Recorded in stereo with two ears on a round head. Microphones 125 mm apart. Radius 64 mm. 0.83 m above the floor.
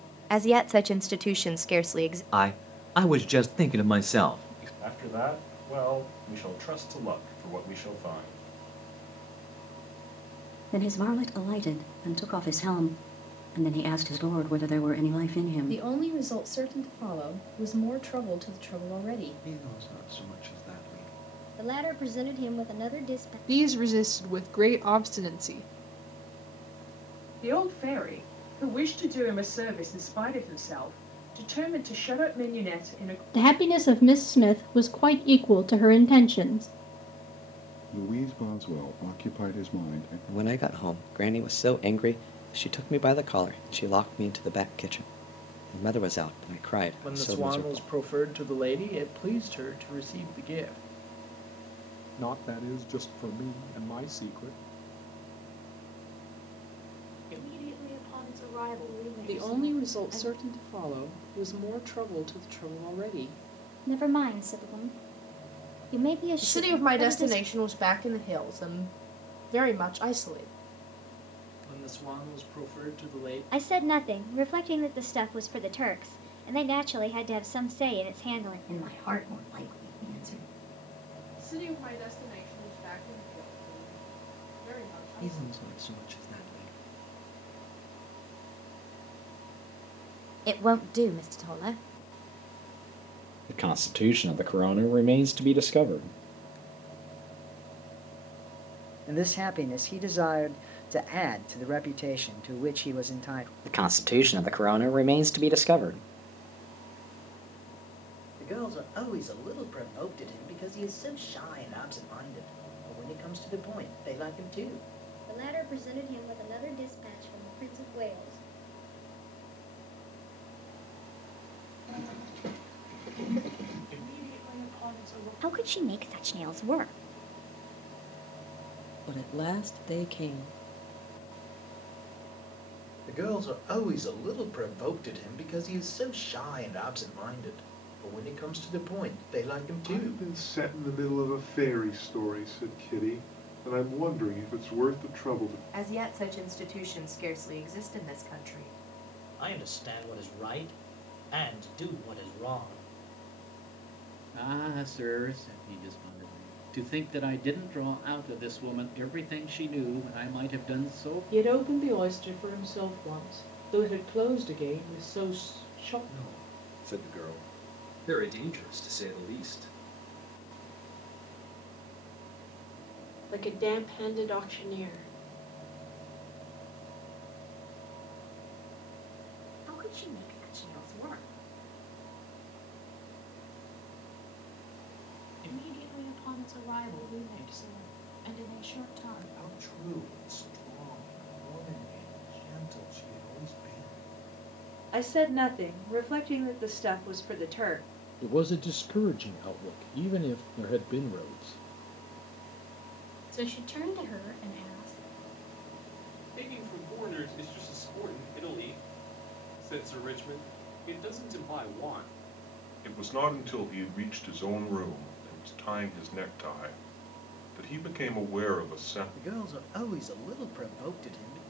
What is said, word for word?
As yet such institutions scarcely exist. I... I was just thinking of myself. After that, well, we shall trust to luck for what we shall find. Then his varlet alighted and took off his helm, and then he asked his lord whether there were any life in him. The only result certain to follow was more trouble to the trouble already. He knows not so much as that, lady. The latter presented him with another dispatch. These resisted with great obstinacy. The old fairy, who wished to do him a service in spite of himself, determined to shut up Mignonette in a... The happiness of Miss Smith was quite equal to her intentions. Louise Boswell occupied his mind. And when I got home, Granny was so angry, she took me by the collar and she locked me into the back kitchen. And Mother was out, and I cried. When the so swan miserable. was proffered to the lady, it pleased her to receive the gift. Not, that is, just for me and my secret. Immediately upon its arrival, the only result certain to follow was more trouble to the trouble already. Never mind, said the woman. You may be assured. The city of my destination was back in the hills and very much isolated. When the swan was proffered to the lady, I said nothing, reflecting that the stuff was for the Turks, and they naturally had to have some say in its handling. In my heart, more likely, he answered. The city of my destination was back in the hills and very much isolated. He knows not so much as that, lady. It won't do, Mister Toller. The constitution of the corona remains to be discovered. In this happiness he desired to add to the reputation to which he was entitled. The constitution of the corona remains to be discovered. The girls are always a little provoked at him because he is so shy and absent-minded. But when it comes to the point, they like him too. The latter presented him with another dispatch from the Prince of Wales. How could she make such nails work? But at last they came. The girls are always a little provoked at him because he is so shy and absent-minded. But when it comes to the point, they like him too. I've been set in the middle of a fairy story, said Kitty, and I'm wondering if it's worth the trouble to... As yet such institutions scarcely exist in this country. I understand what is right and do what is wrong. Ah, sir, said he despondently, to think that I didn't draw out of this woman everything she knew when I might have done so. He had opened the oyster for himself once, though it had closed again with so short. No, said the girl. Very dangerous, to say the least. Like a damp-handed auctioneer. How could she make such nails work? Immediately upon its arrival, we made so, and in a short time. How true and strong and womanly and gentle she had always been. I said nothing, reflecting that the stuff was for the Turk. It was a discouraging outlook, even if there had been roads. So she turned to her and asked, "Taking from foreigners is just a sport in Italy," said Sir Richmond. "It doesn't imply want." It was not until he had reached his own room and was tying his necktie that he became aware of a sense. The girls are always a little provoked at him.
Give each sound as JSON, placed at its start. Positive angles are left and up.
{"t": 0.3, "sound": "a woman speaking", "side_deg": 0, "distance_m": 0.7}
{"t": 2.3, "sound": "a man speaking", "side_deg": 0, "distance_m": 0.8}
{"t": 4.8, "sound": "a man speaking", "side_deg": -20, "distance_m": 5.0}
{"t": 10.7, "sound": "a woman speaking", "side_deg": 15, "distance_m": 1.6}
{"t": 15.7, "sound": "a woman speaking", "side_deg": 0, "distance_m": 3.5}
{"t": 19.4, "sound": "a man speaking", "side_deg": 10, "distance_m": 1.9}
{"t": 21.6, "sound": "a woman speaking", "side_deg": -30, "distance_m": 1.0}
{"t": 23.5, "sound": "a woman speaking", "side_deg": -25, "distance_m": 0.5}
{"t": 27.4, "sound": "a man speaking", "side_deg": -15, "distance_m": 5.5}
{"t": 33.3, "sound": "a woman speaking", "side_deg": 30, "distance_m": 0.6}
{"t": 37.9, "sound": "a man speaking", "side_deg": 50, "distance_m": 0.5}
{"t": 40.3, "sound": "a man speaking", "side_deg": 45, "distance_m": 0.6}
{"t": 47.0, "sound": "a man speaking", "side_deg": -15, "distance_m": 1.3}
{"t": 52.2, "sound": "a man speaking", "side_deg": 25, "distance_m": 0.8}
{"t": 57.3, "sound": "a woman speaking", "side_deg": -15, "distance_m": 7.0}
{"t": 59.2, "sound": "a woman speaking", "side_deg": -30, "distance_m": 1.5}
{"t": 63.9, "sound": "a woman speaking", "side_deg": -40, "distance_m": 1.7}
{"t": 66.4, "sound": "a woman speaking", "side_deg": -30, "distance_m": 1.5}
{"t": 71.7, "sound": "a man speaking", "side_deg": 5, "distance_m": 5.0}
{"t": 73.5, "sound": "a woman speaking", "side_deg": -35, "distance_m": 1.1}
{"t": 78.7, "sound": "a woman speaking", "side_deg": -15, "distance_m": 7.5}
{"t": 81.4, "sound": "a woman speaking", "side_deg": 10, "distance_m": 4.5}
{"t": 85.2, "sound": "a man speaking", "side_deg": 55, "distance_m": 1.2}
{"t": 90.5, "sound": "a woman speaking", "side_deg": -25, "distance_m": 0.9}
{"t": 93.5, "sound": "a man speaking", "side_deg": -50, "distance_m": 0.6}
{"t": 99.1, "sound": "a man speaking", "side_deg": -15, "distance_m": 0.8}
{"t": 103.7, "sound": "a man speaking", "side_deg": -15, "distance_m": 0.8}
{"t": 108.4, "sound": "a man speaking", "side_deg": 15, "distance_m": 4.0}
{"t": 115.3, "sound": "a woman speaking", "side_deg": -60, "distance_m": 1.8}
{"t": 121.9, "sound": "a toilet flushing", "side_deg": -50, "distance_m": 3.5}
{"t": 123.9, "sound": "a woman speaking", "side_deg": -40, "distance_m": 6.5}
{"t": 125.4, "sound": "a woman speaking", "side_deg": -50, "distance_m": 0.7}
{"t": 129.1, "sound": "a woman speaking", "side_deg": 40, "distance_m": 0.9}
{"t": 133.1, "sound": "a man speaking", "side_deg": 5, "distance_m": 3.0}
{"t": 139.8, "sound": "a man speaking", "side_deg": 10, "distance_m": 5.5}
{"t": 145.7, "sound": "a woman speaking", "side_deg": -20, "distance_m": 6.0}
{"t": 149.4, "sound": "a man speaking", "side_deg": 30, "distance_m": 3.0}
{"t": 154.3, "sound": "a man speaking", "side_deg": -65, "distance_m": 1.9}
{"t": 161.3, "sound": "a woman speaking", "side_deg": -40, "distance_m": 2.0}
{"t": 166.1, "sound": "a man speaking", "side_deg": -15, "distance_m": 1.9}
{"t": 168.1, "sound": "a man speaking", "side_deg": -25, "distance_m": 7.5}
{"t": 173.3, "sound": "a woman speaking", "side_deg": 35, "distance_m": 3.5}
{"t": 179.7, "sound": "a woman speaking", "side_deg": -15, "distance_m": 8.0}
{"t": 185.4, "sound": "a woman speaking", "side_deg": 40, "distance_m": 4.0}
{"t": 189.4, "sound": "a man speaking", "side_deg": 20, "distance_m": 3.5}
{"t": 194.9, "sound": "a woman speaking", "side_deg": -40, "distance_m": 2.0}
{"t": 198.2, "sound": "a man speaking", "side_deg": 40, "distance_m": 0.6}
{"t": 203.3, "sound": "a woman speaking", "side_deg": 10, "distance_m": 3.0}
{"t": 206.4, "sound": "a man speaking", "side_deg": 20, "distance_m": 5.5}
{"t": 212.8, "sound": "a man speaking", "side_deg": 10, "distance_m": 4.0}
{"t": 219.2, "sound": "a man speaking", "side_deg": 0, "distance_m": 1.4}